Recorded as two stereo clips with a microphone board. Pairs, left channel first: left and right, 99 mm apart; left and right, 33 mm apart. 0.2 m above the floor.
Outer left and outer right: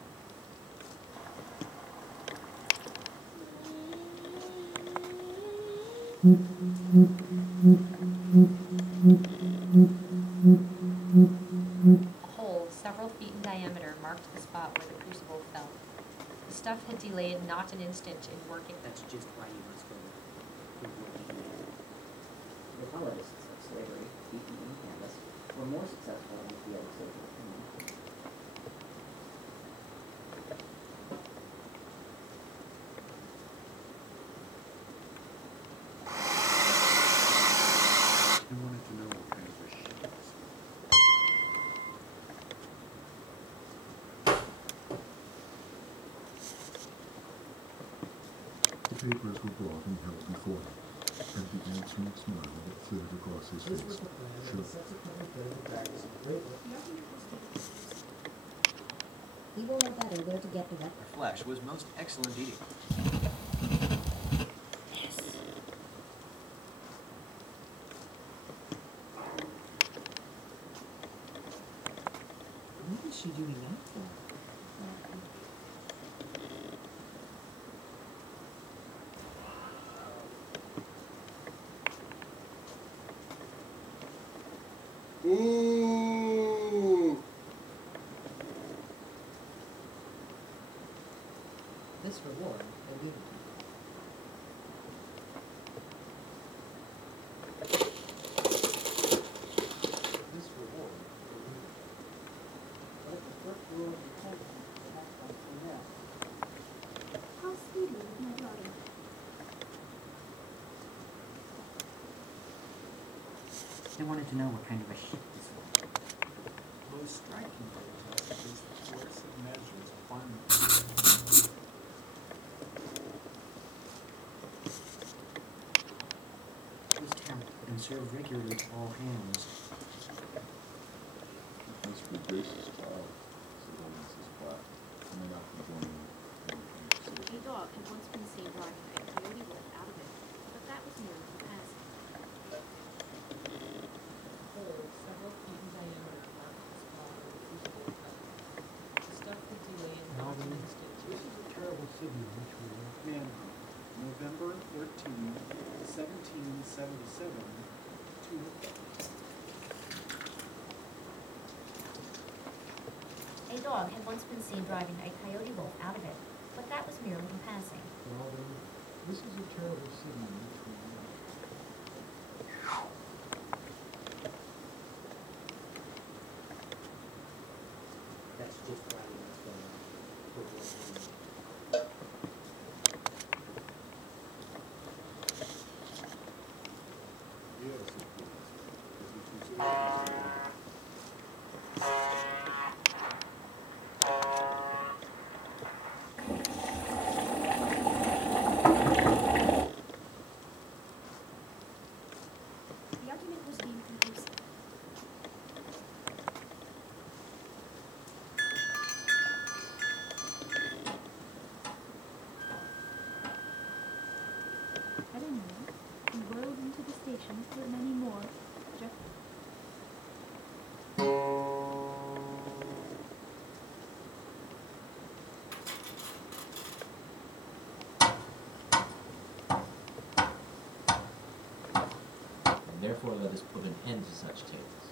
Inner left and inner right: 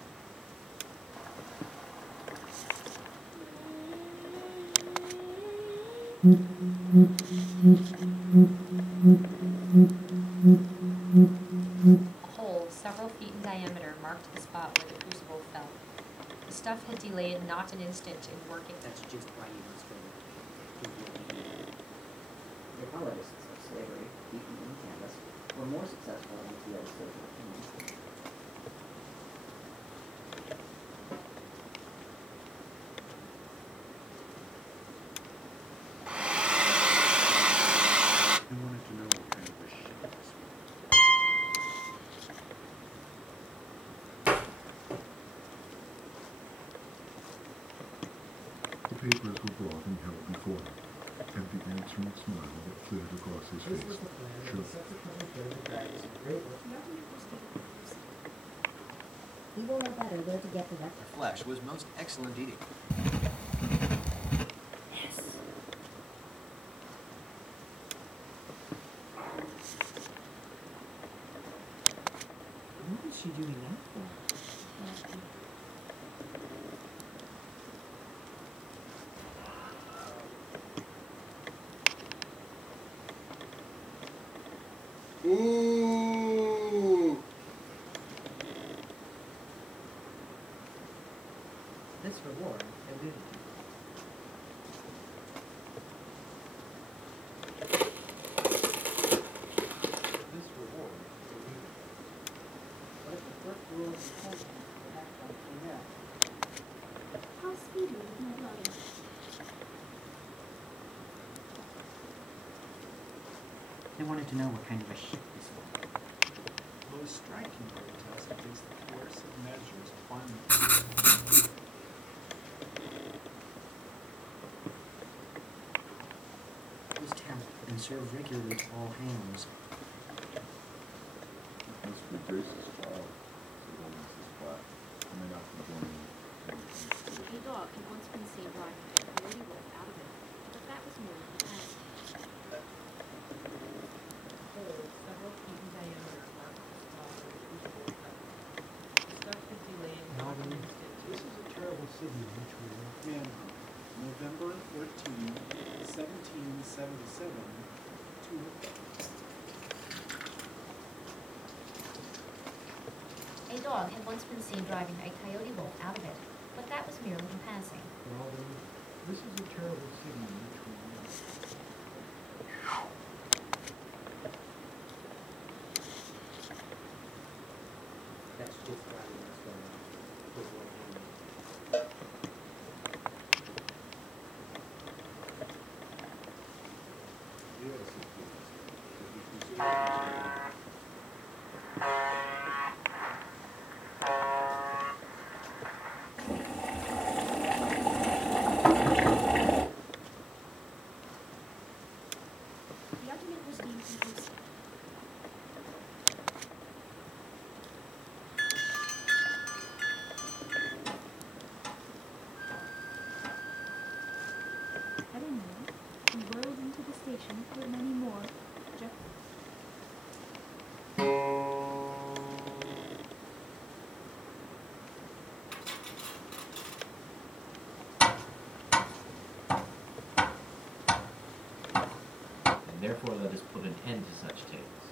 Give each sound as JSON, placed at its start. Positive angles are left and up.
{"t": 1.1, "sound": "boiling", "side_deg": -5, "distance_m": 1.4}
{"t": 3.3, "sound": "singing", "side_deg": -50, "distance_m": 6.0}
{"t": 6.2, "sound": "an alarm", "side_deg": -60, "distance_m": 5.5}
{"t": 12.2, "sound": "a woman speaking", "side_deg": 10, "distance_m": 1.1}
{"t": 18.8, "sound": "a man speaking", "side_deg": -5, "distance_m": 2.5}
{"t": 22.8, "sound": "a man speaking", "side_deg": -20, "distance_m": 3.0}
{"t": 27.8, "sound": "a finger snap", "side_deg": -15, "distance_m": 2.5}
{"t": 31.1, "sound": "a snare drum", "side_deg": -45, "distance_m": 6.0}
{"t": 36.1, "sound": "a hair dryer", "side_deg": -35, "distance_m": 0.5}
{"t": 38.5, "sound": "a man speaking", "side_deg": 35, "distance_m": 2.0}
{"t": 40.9, "sound": "a piano", "side_deg": 55, "distance_m": 0.7}
{"t": 44.3, "sound": "a door slam", "side_deg": -45, "distance_m": 3.5}
{"t": 48.9, "sound": "a man speaking", "side_deg": -45, "distance_m": 1.7}
{"t": 53.6, "sound": "a man speaking", "side_deg": -60, "distance_m": 3.0}
{"t": 56.6, "sound": "a woman speaking", "side_deg": 5, "distance_m": 2.0}
{"t": 59.6, "sound": "a woman speaking", "side_deg": -70, "distance_m": 4.0}
{"t": 61.0, "sound": "a man speaking", "side_deg": -10, "distance_m": 1.0}
{"t": 62.9, "sound": "writing", "side_deg": 45, "distance_m": 0.8}
{"t": 64.9, "sound": "whispering", "side_deg": -70, "distance_m": 4.5}
{"t": 69.2, "sound": "a clunk", "side_deg": -60, "distance_m": 5.5}
{"t": 72.8, "sound": "a man speaking", "side_deg": -65, "distance_m": 4.5}
{"t": 79.2, "sound": "an explosion", "side_deg": -30, "distance_m": 6.0}
{"t": 85.2, "sound": "a shout", "side_deg": -10, "distance_m": 3.0}
{"t": 92.0, "sound": "a man speaking", "side_deg": -50, "distance_m": 3.0}
{"t": 97.6, "sound": "a crack", "side_deg": -70, "distance_m": 0.9}
{"t": 100.3, "sound": "a man speaking", "side_deg": -50, "distance_m": 3.5}
{"t": 103.0, "sound": "a man speaking", "side_deg": -55, "distance_m": 7.0}
{"t": 107.4, "sound": "a woman speaking", "side_deg": 5, "distance_m": 2.0}
{"t": 114.0, "sound": "a man speaking", "side_deg": -25, "distance_m": 1.5}
{"t": 116.8, "sound": "a man speaking", "side_deg": -25, "distance_m": 1.7}
{"t": 120.5, "sound": "writing", "side_deg": 60, "distance_m": 0.5}
{"t": 127.0, "sound": "a man speaking", "side_deg": -15, "distance_m": 1.8}
{"t": 128.5, "sound": "a finger snap", "side_deg": -55, "distance_m": 7.0}
{"t": 131.7, "sound": "a man speaking", "side_deg": -55, "distance_m": 5.5}
{"t": 137.3, "sound": "a woman speaking", "side_deg": 0, "distance_m": 1.7}
{"t": 142.5, "sound": "a cowbell", "side_deg": -65, "distance_m": 5.5}
{"t": 144.4, "sound": "a woman speaking", "side_deg": -45, "distance_m": 2.5}
{"t": 150.1, "sound": "a man speaking", "side_deg": 20, "distance_m": 1.4}
{"t": 153.0, "sound": "a man speaking", "side_deg": -10, "distance_m": 3.5}
{"t": 158.6, "sound": "tearing paper", "side_deg": -20, "distance_m": 3.5}
{"t": 163.5, "sound": "a woman speaking", "side_deg": 20, "distance_m": 1.5}
{"t": 168.1, "sound": "a man speaking", "side_deg": -50, "distance_m": 2.0}
{"t": 172.5, "sound": "a whoosh", "side_deg": 35, "distance_m": 1.0}
{"t": 178.4, "sound": "a man speaking", "side_deg": -35, "distance_m": 2.5}
{"t": 181.7, "sound": "a cowbell", "side_deg": 60, "distance_m": 1.0}
{"t": 187.6, "sound": "a man speaking", "side_deg": 0, "distance_m": 3.0}
{"t": 189.6, "sound": "a buzzer", "side_deg": -70, "distance_m": 2.5}
{"t": 196.2, "sound": "boiling", "side_deg": 15, "distance_m": 4.0}
{"t": 198.6, "sound": "knocking", "side_deg": 25, "distance_m": 1.3}
{"t": 203.0, "sound": "a woman speaking", "side_deg": 0, "distance_m": 1.6}
{"t": 208.4, "sound": "a doorbell", "side_deg": 20, "distance_m": 1.5}
{"t": 210.8, "sound": "tapping", "side_deg": 20, "distance_m": 2.5}
{"t": 212.4, "sound": "a flute", "side_deg": 60, "distance_m": 0.8}
{"t": 215.1, "sound": "a woman speaking", "side_deg": -10, "distance_m": 1.1}
{"t": 219.0, "sound": "writing", "side_deg": -45, "distance_m": 3.5}
{"t": 221.0, "sound": "a guitar", "side_deg": -40, "distance_m": 2.5}
{"t": 225.5, "sound": "cutlery clinking", "side_deg": 25, "distance_m": 3.5}
{"t": 228.0, "sound": "tapping", "side_deg": 40, "distance_m": 1.1}
{"t": 232.7, "sound": "a man speaking", "side_deg": -50, "distance_m": 2.0}